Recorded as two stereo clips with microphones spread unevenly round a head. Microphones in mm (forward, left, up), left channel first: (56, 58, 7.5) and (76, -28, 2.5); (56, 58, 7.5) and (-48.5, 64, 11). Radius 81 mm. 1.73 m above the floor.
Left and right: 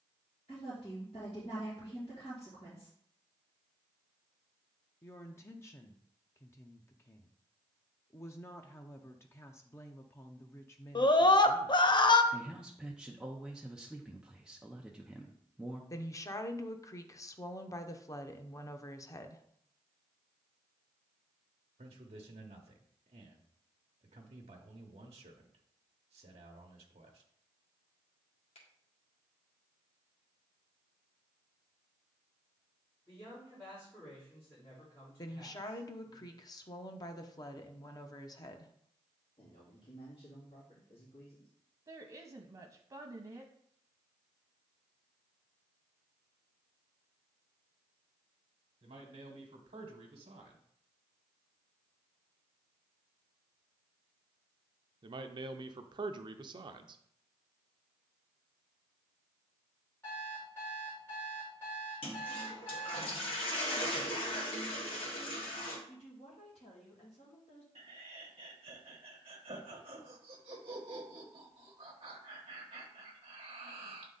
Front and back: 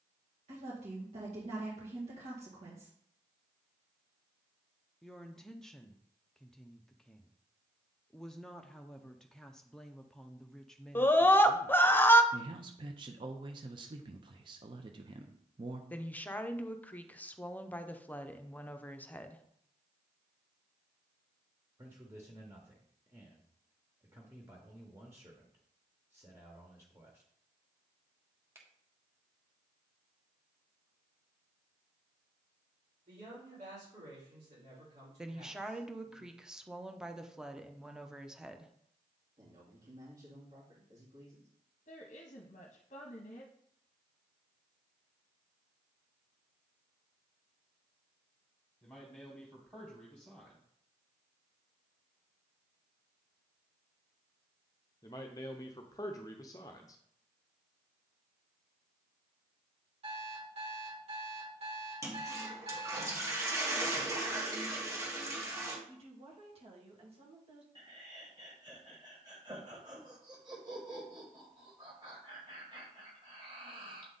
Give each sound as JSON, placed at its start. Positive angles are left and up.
{"t": 0.5, "sound": "a woman speaking", "azimuth_deg": 160, "distance_m": 2.0}
{"t": 5.0, "sound": "a woman speaking", "azimuth_deg": 80, "distance_m": 0.5}
{"t": 10.9, "sound": "a scream", "azimuth_deg": 70, "distance_m": 1.0}
{"t": 12.3, "sound": "a man speaking", "azimuth_deg": -165, "distance_m": 0.6}
{"t": 15.9, "sound": "a woman speaking", "azimuth_deg": 70, "distance_m": 0.7}
{"t": 21.8, "sound": "a man speaking", "azimuth_deg": -105, "distance_m": 0.9}
{"t": 28.6, "sound": "a finger snap", "azimuth_deg": 110, "distance_m": 1.7}
{"t": 33.1, "sound": "a man speaking", "azimuth_deg": 175, "distance_m": 4.0}
{"t": 35.2, "sound": "a woman speaking", "azimuth_deg": 95, "distance_m": 0.8}
{"t": 39.4, "sound": "a man speaking", "azimuth_deg": 140, "distance_m": 2.5}
{"t": 41.9, "sound": "a woman speaking", "azimuth_deg": -30, "distance_m": 0.8}
{"t": 48.8, "sound": "a man speaking", "azimuth_deg": -85, "distance_m": 1.1}
{"t": 55.0, "sound": "a man speaking", "azimuth_deg": -65, "distance_m": 0.6}
{"t": 60.0, "sound": "an alarm clock", "azimuth_deg": 170, "distance_m": 2.5}
{"t": 62.0, "sound": "a toilet flushing", "azimuth_deg": 120, "distance_m": 1.6}
{"t": 65.9, "sound": "a woman speaking", "azimuth_deg": 150, "distance_m": 2.0}
{"t": 67.8, "sound": "laughter", "azimuth_deg": -120, "distance_m": 1.2}